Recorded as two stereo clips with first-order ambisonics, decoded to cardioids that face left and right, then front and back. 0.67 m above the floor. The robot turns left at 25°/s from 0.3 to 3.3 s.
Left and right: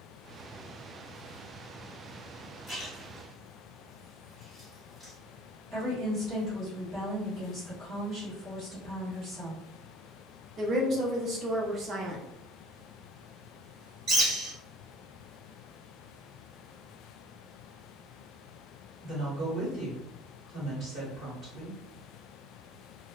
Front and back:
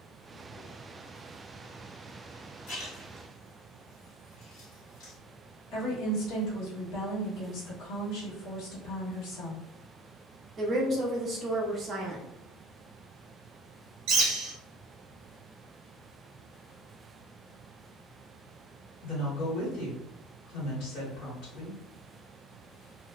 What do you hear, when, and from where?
2.7 s a splash: 20° left, 1.8 m; by 5.2 s 5° left, 1.8 m
5.7 s a woman speaking: 25° right, 1.4 m
10.6 s a woman speaking: 135° right, 0.6 m
14.1 s a bird: 150° right, 0.9 m
19.0 s a woman speaking: 35° right, 1.4 m